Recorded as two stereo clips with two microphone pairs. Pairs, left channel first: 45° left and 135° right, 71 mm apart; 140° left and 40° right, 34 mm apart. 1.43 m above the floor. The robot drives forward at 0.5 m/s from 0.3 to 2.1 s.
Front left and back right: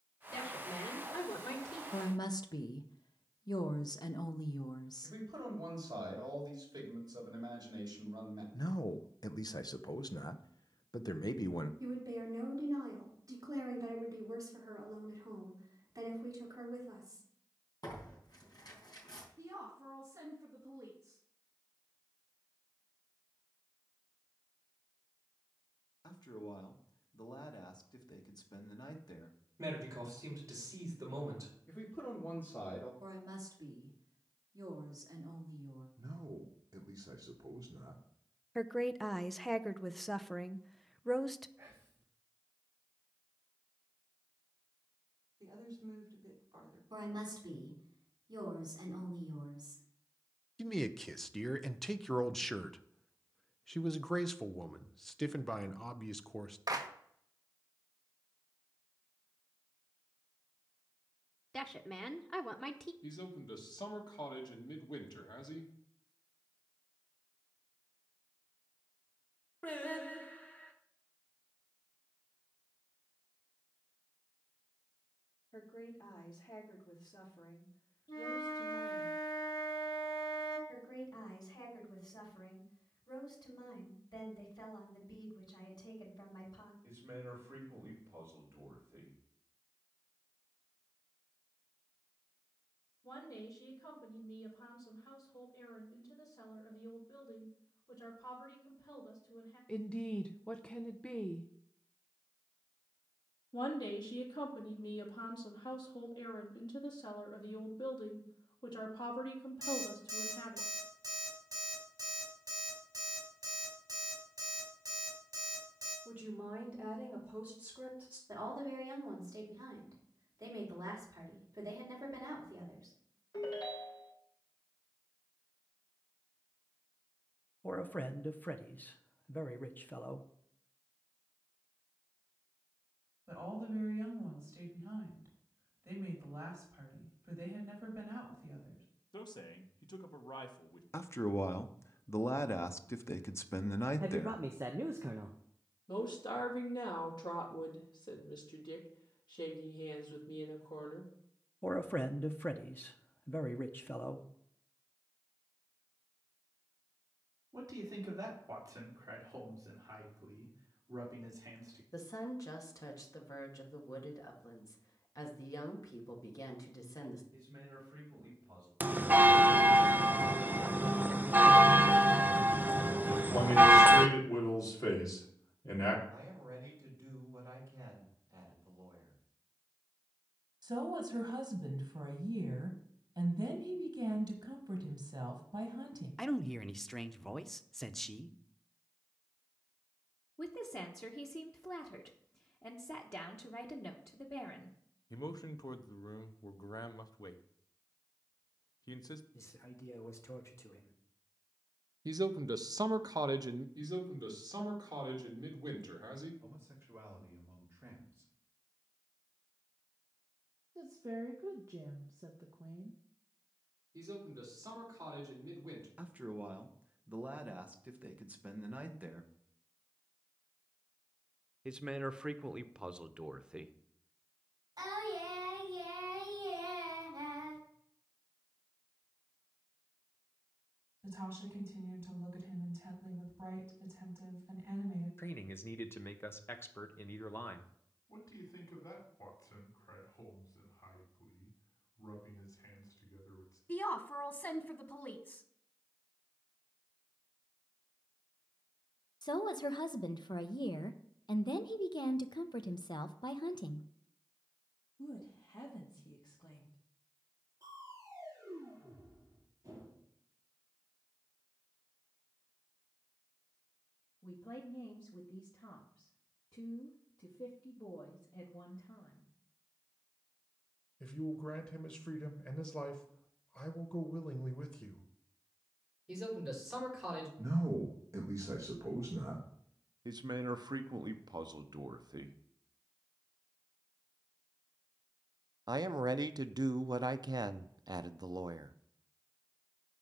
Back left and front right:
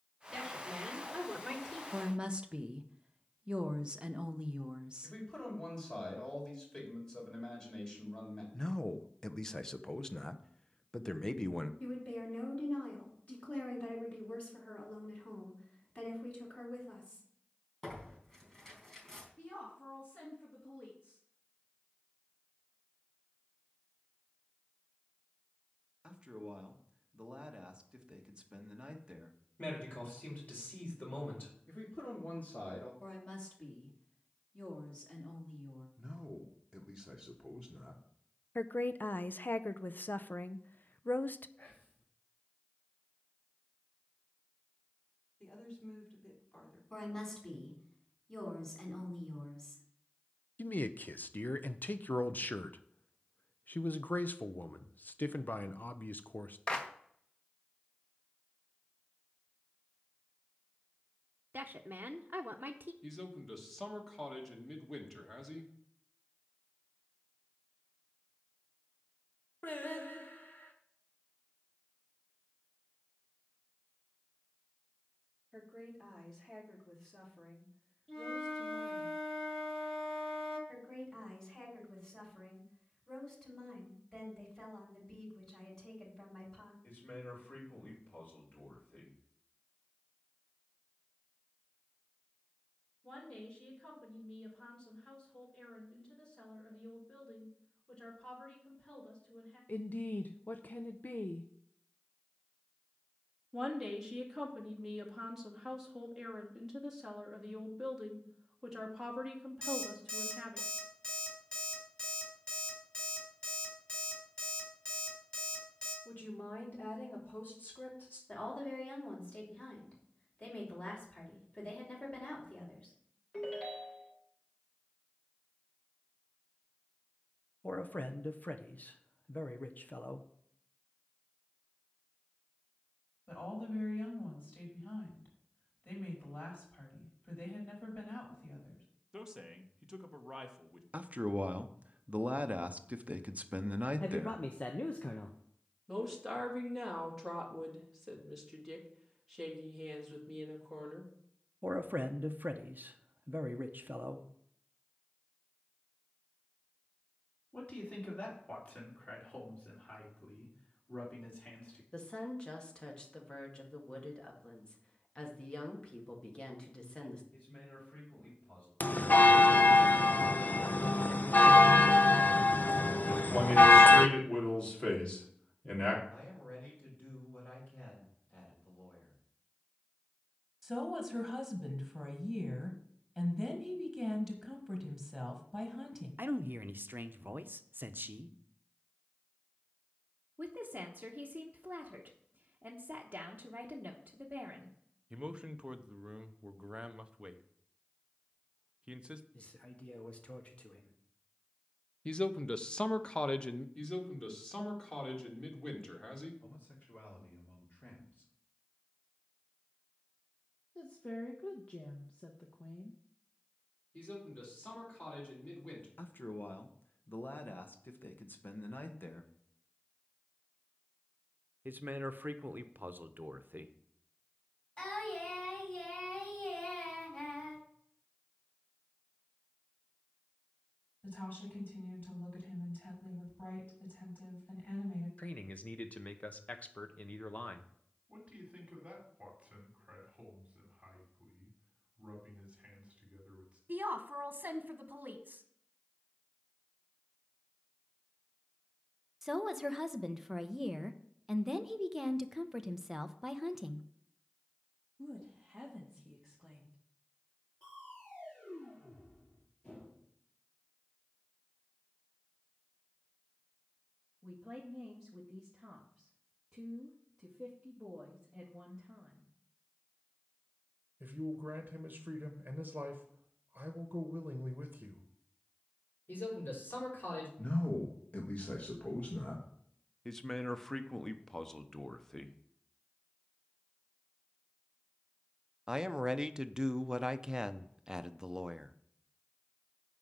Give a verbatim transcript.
Or must be, yours and only yours. If we put on one side all these figments of an imagination run mad. No, at least I suppose not. But there may be one. You would bear no denial, declaring that it would be worse for her alone at home than if we took her with us. Be off, or I'll send for the police. After a while, the lad asked if they could spend the night there. Merdikov seemed to seize the moment. If we put on one side... Or I must be, yours and only yours. No, at least I suppose not. Her great eyes, haggard with suffering, rose to... The others moved a bit farther. Or I must be, yours and only yours. Give me a kiss, dear, and take your old shirt. She was a graceful woman, stiffened by an obvious course. Dash it, man. I want my tea. He's opened a summer cottage in midwinter, has he? Her great eyes, haggard with suffering, rose to mine. Her great eyes, haggard with suffering, rose to mine. Then they fell on the bead which I had taken from my pocket. Its men are frequently puzzled, Dorothy. One day she accompanied me upon some household errand into the cellar of the old building, which our poverty compelled us to inhabit. Indeed, what can it be? One day she accompanied me upon some household errand into the cellar of the old building, which our poverty compelled us to inhabit. Would you mind adding a postscript? But all the very young ones stayed behind. They made the last party, for they had never been out with the others. Or a friend of Freddie's, a very rich fellow. But all the very young ones stayed behind. They made the last party, for they had never been out with the others. So saying, he took up a rifle which... After a while, the lad asked if they could spend the night Have there. Have you brought me sad news, Colonel? No starving now, Trotwood, said Mister Dick, shaking hands with me in a corner. Or a friend of Freddie's, a very rich fellow. What do you think of that, Watson? Cried Holmes in high glee, rubbing his hands together. The sun just touched the verge of the wooded uplands as the young people began to descend. The... Its men are frequently puzzled. Flung it straight at Whittle's face. And act. I am ready to do what I can, added the lawyer. So was her husband for a year, and then he began to comfort himself by hunting. I don't hear any strange voice, said she. With this answer he seemed flattered, and sat down to write a note to the Baron. He motioned towards the room where Graham must wait. He insisted this idea was torture to him. He's opened a summer cottage in he's opened a summer cottage in midwinter, has he? Homosexuality among tramps. That's very good, Jim, said the Queen. He's opened a summer cottage in midwinter. After a while, the lad asked if they could spend the night there. Its men are frequently puzzled, Dorothy. Oh, yeah, yeah, yeah. Natasha continued to look at him intently with bright, attentive, and animated... Training is needed to make us expert in either line. What do you think of that, Watson? Cried Holmes in high glee, rubbing his hands together with... Be off, or I'll send for the police. So was her husband for a year, and then he began to comfort himself by hunting. Good heavens, he exclaimed. We played games with these tops, two to fifty boys at one time. If you will grant him his freedom and his life, I will go willingly with you. He's opened a summer cottage. No, at least I suppose not. Its men are frequently puzzled, Dorothy. I am ready to do what I can, added the lawyer.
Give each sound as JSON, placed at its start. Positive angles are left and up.
{"t": 0.3, "sound": "a woman speaking", "azimuth_deg": 55, "distance_m": 4.5}
{"t": 1.9, "sound": "a woman speaking", "azimuth_deg": 25, "distance_m": 0.8}
{"t": 5.0, "sound": "a man speaking", "azimuth_deg": -155, "distance_m": 4.5}
{"t": 8.5, "sound": "a man speaking", "azimuth_deg": 70, "distance_m": 0.8}
{"t": 11.8, "sound": "a woman speaking", "azimuth_deg": -170, "distance_m": 4.5}
{"t": 17.8, "sound": "tearing paper", "azimuth_deg": 65, "distance_m": 3.5}
{"t": 19.4, "sound": "a woman speaking", "azimuth_deg": 175, "distance_m": 3.0}
{"t": 26.0, "sound": "a man speaking", "azimuth_deg": 25, "distance_m": 1.5}
{"t": 29.6, "sound": "a man speaking", "azimuth_deg": -175, "distance_m": 5.0}
{"t": 31.7, "sound": "a man speaking", "azimuth_deg": 105, "distance_m": 3.0}
{"t": 33.0, "sound": "a woman speaking", "azimuth_deg": -165, "distance_m": 2.5}
{"t": 36.0, "sound": "a man speaking", "azimuth_deg": -135, "distance_m": 1.1}
{"t": 38.5, "sound": "a woman speaking", "azimuth_deg": 130, "distance_m": 0.5}
{"t": 41.6, "sound": "whispering", "azimuth_deg": 175, "distance_m": 1.4}
{"t": 45.4, "sound": "a woman speaking", "azimuth_deg": -165, "distance_m": 4.0}
{"t": 46.9, "sound": "a woman speaking", "azimuth_deg": -145, "distance_m": 4.0}
{"t": 50.6, "sound": "a man speaking", "azimuth_deg": 130, "distance_m": 0.7}
{"t": 56.7, "sound": "a clap", "azimuth_deg": -160, "distance_m": 1.1}
{"t": 61.5, "sound": "a woman speaking", "azimuth_deg": -30, "distance_m": 0.7}
{"t": 63.0, "sound": "a man speaking", "azimuth_deg": 55, "distance_m": 2.5}
{"t": 69.6, "sound": "singing", "azimuth_deg": 115, "distance_m": 1.4}
{"t": 75.5, "sound": "a woman speaking", "azimuth_deg": 60, "distance_m": 4.0}
{"t": 78.1, "sound": "a flute", "azimuth_deg": 60, "distance_m": 4.0}
{"t": 80.7, "sound": "a woman speaking", "azimuth_deg": 65, "distance_m": 5.0}
{"t": 86.8, "sound": "a man speaking", "azimuth_deg": 175, "distance_m": 5.5}
{"t": 93.0, "sound": "a woman speaking", "azimuth_deg": 75, "distance_m": 4.0}
{"t": 99.7, "sound": "a woman speaking", "azimuth_deg": 115, "distance_m": 0.6}
{"t": 103.5, "sound": "a woman speaking", "azimuth_deg": 40, "distance_m": 2.5}
{"t": 109.6, "sound": "an alarm clock", "azimuth_deg": -160, "distance_m": 5.0}
{"t": 116.0, "sound": "a woman speaking", "azimuth_deg": 155, "distance_m": 4.5}
{"t": 118.3, "sound": "a woman speaking", "azimuth_deg": -175, "distance_m": 5.0}
{"t": 123.3, "sound": "a ringtone", "azimuth_deg": 75, "distance_m": 4.0}
{"t": 127.6, "sound": "a man speaking", "azimuth_deg": 110, "distance_m": 1.0}
{"t": 133.3, "sound": "a woman speaking", "azimuth_deg": 175, "distance_m": 6.0}
{"t": 139.1, "sound": "a man speaking", "azimuth_deg": 35, "distance_m": 1.4}
{"t": 140.9, "sound": "a man speaking", "azimuth_deg": 0, "distance_m": 0.8}
{"t": 144.0, "sound": "a man speaking", "azimuth_deg": 180, "distance_m": 0.8}
{"t": 145.9, "sound": "a woman speaking", "azimuth_deg": 50, "distance_m": 3.0}
{"t": 151.6, "sound": "a man speaking", "azimuth_deg": -15, "distance_m": 0.7}
{"t": 157.5, "sound": "a man speaking", "azimuth_deg": -170, "distance_m": 3.5}
{"t": 161.9, "sound": "a woman speaking", "azimuth_deg": 80, "distance_m": 2.5}
{"t": 167.3, "sound": "a man speaking", "azimuth_deg": -170, "distance_m": 5.5}
{"t": 168.8, "sound": "a bell", "azimuth_deg": 160, "distance_m": 0.6}
{"t": 173.1, "sound": "a man speaking", "azimuth_deg": 85, "distance_m": 3.5}
{"t": 176.1, "sound": "a man speaking", "azimuth_deg": 175, "distance_m": 5.5}
{"t": 180.6, "sound": "a woman speaking", "azimuth_deg": -130, "distance_m": 1.8}
{"t": 186.2, "sound": "a man speaking", "azimuth_deg": -35, "distance_m": 0.7}
{"t": 190.4, "sound": "a woman speaking", "azimuth_deg": 0, "distance_m": 1.0}
{"t": 195.1, "sound": "a man speaking", "azimuth_deg": 20, "distance_m": 0.9}
{"t": 199.3, "sound": "a man speaking", "azimuth_deg": 90, "distance_m": 1.8}
{"t": 202.1, "sound": "a man speaking", "azimuth_deg": -160, "distance_m": 0.6}
{"t": 203.8, "sound": "a man speaking", "azimuth_deg": -155, "distance_m": 2.0}
{"t": 206.4, "sound": "a man speaking", "azimuth_deg": 170, "distance_m": 4.0}
{"t": 210.8, "sound": "a woman speaking", "azimuth_deg": -175, "distance_m": 1.0}
{"t": 213.9, "sound": "a man speaking", "azimuth_deg": -175, "distance_m": 4.5}
{"t": 216.0, "sound": "a man speaking", "azimuth_deg": 155, "distance_m": 1.3}
{"t": 221.7, "sound": "a man speaking", "azimuth_deg": -55, "distance_m": 0.7}
{"t": 224.8, "sound": "singing", "azimuth_deg": -165, "distance_m": 5.0}
{"t": 231.0, "sound": "a woman speaking", "azimuth_deg": 170, "distance_m": 6.5}
{"t": 235.2, "sound": "a man speaking", "azimuth_deg": 100, "distance_m": 1.0}
{"t": 238.1, "sound": "a man speaking", "azimuth_deg": 20, "distance_m": 3.5}
{"t": 243.7, "sound": "a woman speaking", "azimuth_deg": -15, "distance_m": 1.4}
{"t": 249.2, "sound": "a woman speaking", "azimuth_deg": 45, "distance_m": 0.9}
{"t": 255.0, "sound": "a woman speaking", "azimuth_deg": 55, "distance_m": 1.9}
{"t": 257.6, "sound": "crushing", "azimuth_deg": 180, "distance_m": 5.5}
{"t": 264.2, "sound": "a woman speaking", "azimuth_deg": 45, "distance_m": 2.0}
{"t": 271.0, "sound": "a man speaking", "azimuth_deg": -10, "distance_m": 1.2}
{"t": 276.1, "sound": "a man speaking", "azimuth_deg": 145, "distance_m": 4.0}
{"t": 277.4, "sound": "a man speaking", "azimuth_deg": -175, "distance_m": 1.5}
{"t": 280.1, "sound": "a man speaking", "azimuth_deg": -140, "distance_m": 0.8}
{"t": 285.7, "sound": "a man speaking", "azimuth_deg": -110, "distance_m": 0.5}